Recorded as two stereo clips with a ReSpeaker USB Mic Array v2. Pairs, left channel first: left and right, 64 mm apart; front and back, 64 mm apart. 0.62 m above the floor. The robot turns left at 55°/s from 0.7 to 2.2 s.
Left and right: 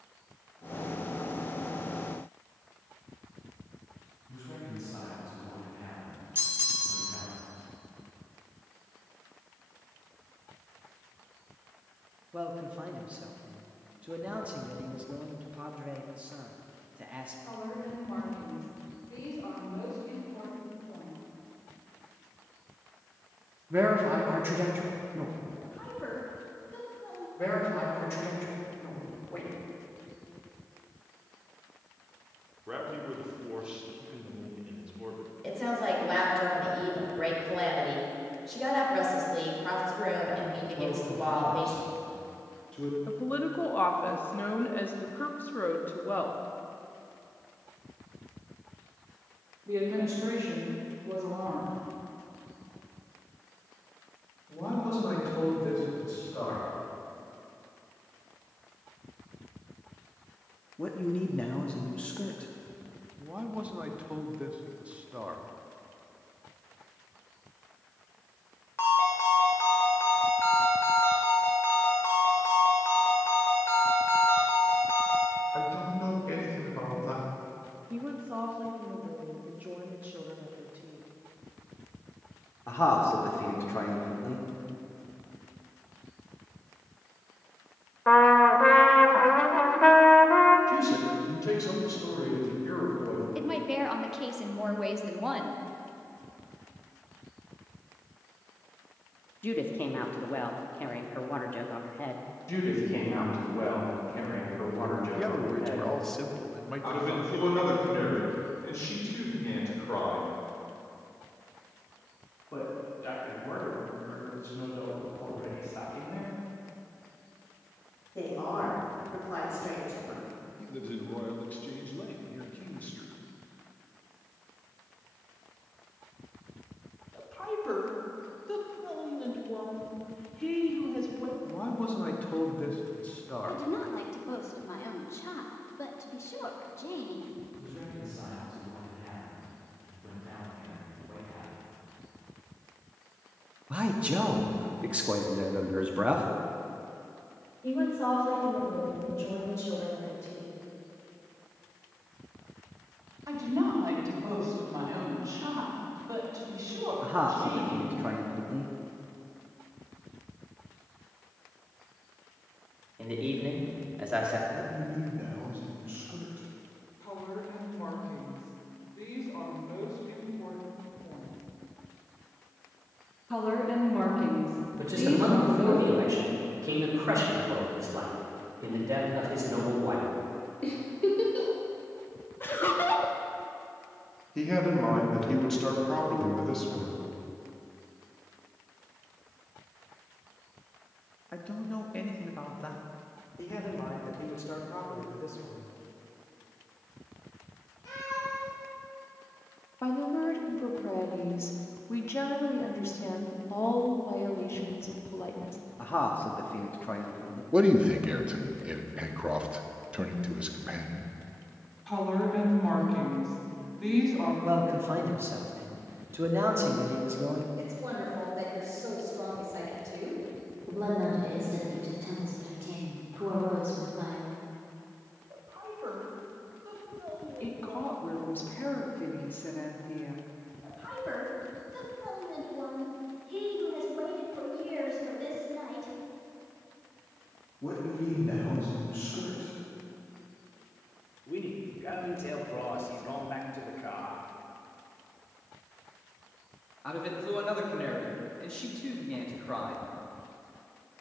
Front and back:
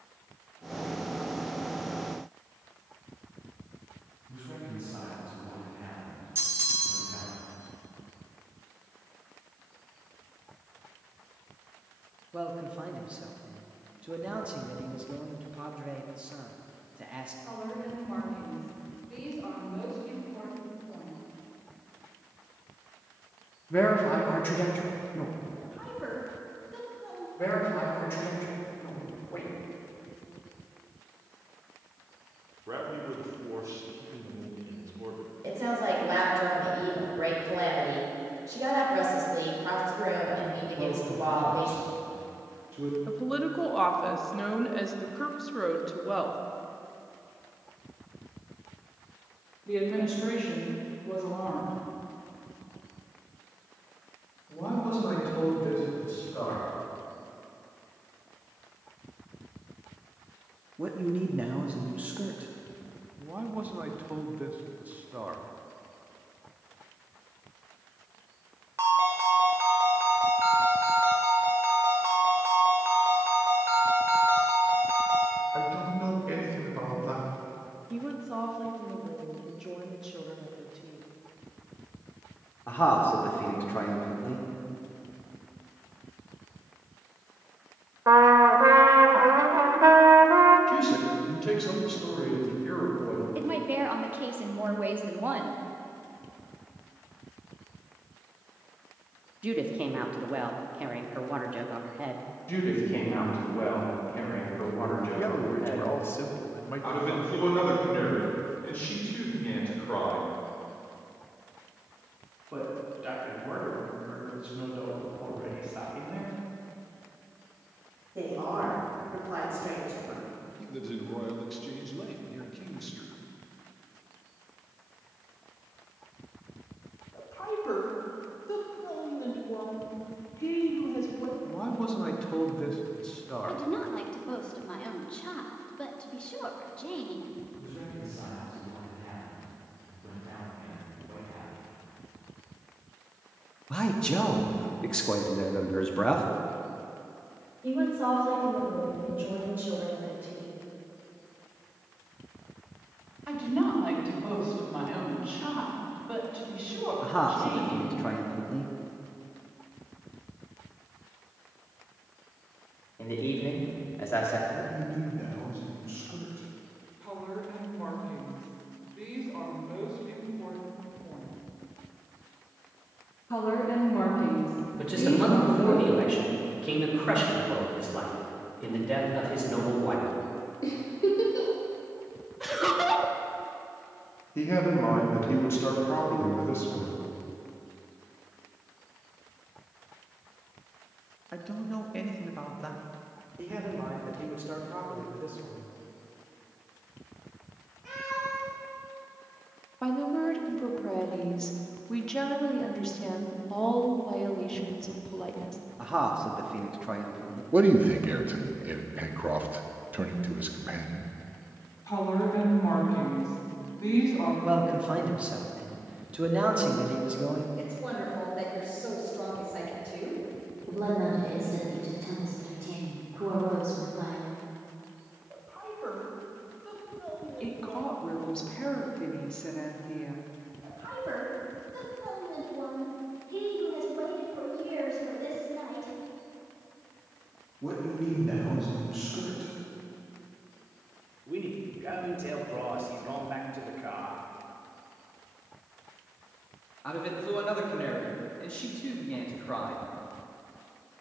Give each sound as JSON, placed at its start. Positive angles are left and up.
{"t": 4.3, "sound": "a man speaking", "azimuth_deg": 115, "distance_m": 3.0}
{"t": 6.3, "sound": "a bell", "azimuth_deg": -140, "distance_m": 0.9}
{"t": 12.3, "sound": "a man speaking", "azimuth_deg": -130, "distance_m": 0.7}
{"t": 17.4, "sound": "a woman speaking", "azimuth_deg": 90, "distance_m": 2.5}
{"t": 23.7, "sound": "a man speaking", "azimuth_deg": -50, "distance_m": 0.8}
{"t": 25.6, "sound": "a woman speaking", "azimuth_deg": 85, "distance_m": 1.2}
{"t": 27.4, "sound": "a man speaking", "azimuth_deg": 45, "distance_m": 2.0}
{"t": 32.7, "sound": "a man speaking", "azimuth_deg": -165, "distance_m": 1.3}
{"t": 35.4, "sound": "a woman speaking", "azimuth_deg": 175, "distance_m": 2.5}
{"t": 40.8, "sound": "a man speaking", "azimuth_deg": 155, "distance_m": 1.0}
{"t": 43.1, "sound": "a woman speaking", "azimuth_deg": 80, "distance_m": 0.6}
{"t": 49.7, "sound": "a woman speaking", "azimuth_deg": -80, "distance_m": 1.4}
{"t": 54.5, "sound": "a man speaking", "azimuth_deg": 55, "distance_m": 3.0}
{"t": 60.8, "sound": "a man speaking", "azimuth_deg": 140, "distance_m": 0.6}
{"t": 63.2, "sound": "a man speaking", "azimuth_deg": -140, "distance_m": 0.6}
{"t": 68.8, "sound": "a ringtone", "azimuth_deg": 135, "distance_m": 1.4}
{"t": 75.5, "sound": "a man speaking", "azimuth_deg": 125, "distance_m": 1.8}
{"t": 77.9, "sound": "a woman speaking", "azimuth_deg": -110, "distance_m": 0.6}
{"t": 82.7, "sound": "a man speaking", "azimuth_deg": 50, "distance_m": 1.1}
{"t": 88.1, "sound": "a trumpet", "azimuth_deg": 160, "distance_m": 0.5}
{"t": 90.7, "sound": "a man speaking", "azimuth_deg": 80, "distance_m": 2.0}
{"t": 93.3, "sound": "a woman speaking", "azimuth_deg": -170, "distance_m": 0.7}
{"t": 99.4, "sound": "a woman speaking", "azimuth_deg": 125, "distance_m": 0.7}
{"t": 102.5, "sound": "a woman speaking", "azimuth_deg": 50, "distance_m": 2.0}
{"t": 105.2, "sound": "a man speaking", "azimuth_deg": 10, "distance_m": 0.7}
{"t": 106.8, "sound": "a man speaking", "azimuth_deg": 60, "distance_m": 2.0}
{"t": 112.5, "sound": "a man speaking", "azimuth_deg": 115, "distance_m": 1.7}
{"t": 118.2, "sound": "a woman speaking", "azimuth_deg": 130, "distance_m": 3.0}
{"t": 120.6, "sound": "a man speaking", "azimuth_deg": 85, "distance_m": 1.0}
{"t": 127.1, "sound": "a woman speaking", "azimuth_deg": 10, "distance_m": 1.5}
{"t": 131.4, "sound": "a man speaking", "azimuth_deg": 60, "distance_m": 0.9}
{"t": 133.5, "sound": "a woman speaking", "azimuth_deg": 65, "distance_m": 0.8}
{"t": 137.6, "sound": "a man speaking", "azimuth_deg": -175, "distance_m": 3.0}
{"t": 143.7, "sound": "a man speaking", "azimuth_deg": -55, "distance_m": 0.7}
{"t": 147.6, "sound": "a woman speaking", "azimuth_deg": 120, "distance_m": 3.0}
{"t": 153.3, "sound": "a woman speaking", "azimuth_deg": -115, "distance_m": 2.5}
{"t": 157.0, "sound": "a man speaking", "azimuth_deg": -65, "distance_m": 0.7}
{"t": 163.0, "sound": "a man speaking", "azimuth_deg": -25, "distance_m": 1.2}
{"t": 164.5, "sound": "a man speaking", "azimuth_deg": -145, "distance_m": 2.0}
{"t": 167.0, "sound": "a woman speaking", "azimuth_deg": 105, "distance_m": 1.8}
{"t": 173.3, "sound": "a woman speaking", "azimuth_deg": 10, "distance_m": 0.8}
{"t": 174.8, "sound": "a man speaking", "azimuth_deg": -105, "distance_m": 1.9}
{"t": 180.6, "sound": "a giggle", "azimuth_deg": 25, "distance_m": 1.9}
{"t": 182.4, "sound": "laughter", "azimuth_deg": 90, "distance_m": 0.6}
{"t": 184.3, "sound": "a man speaking", "azimuth_deg": 10, "distance_m": 1.3}
{"t": 191.3, "sound": "a man speaking", "azimuth_deg": 75, "distance_m": 0.5}
{"t": 193.4, "sound": "a man speaking", "azimuth_deg": 125, "distance_m": 1.4}
{"t": 197.8, "sound": "a cat meowing", "azimuth_deg": 95, "distance_m": 3.5}
{"t": 199.8, "sound": "a woman speaking", "azimuth_deg": 75, "distance_m": 0.8}
{"t": 205.8, "sound": "a man speaking", "azimuth_deg": 110, "distance_m": 0.7}
{"t": 207.5, "sound": "a man speaking", "azimuth_deg": -145, "distance_m": 0.6}
{"t": 211.9, "sound": "a woman speaking", "azimuth_deg": 0, "distance_m": 1.8}
{"t": 214.4, "sound": "a man speaking", "azimuth_deg": -115, "distance_m": 0.9}
{"t": 217.6, "sound": "a woman speaking", "azimuth_deg": -115, "distance_m": 2.0}
{"t": 220.7, "sound": "a woman speaking", "azimuth_deg": -145, "distance_m": 1.2}
{"t": 225.3, "sound": "a woman speaking", "azimuth_deg": -105, "distance_m": 3.0}
{"t": 227.4, "sound": "a woman speaking", "azimuth_deg": 65, "distance_m": 1.0}
{"t": 230.6, "sound": "a woman speaking", "azimuth_deg": 180, "distance_m": 3.0}
{"t": 237.6, "sound": "a man speaking", "azimuth_deg": 95, "distance_m": 1.5}
{"t": 241.3, "sound": "a man speaking", "azimuth_deg": 130, "distance_m": 1.2}
{"t": 246.8, "sound": "a man speaking", "azimuth_deg": 35, "distance_m": 1.0}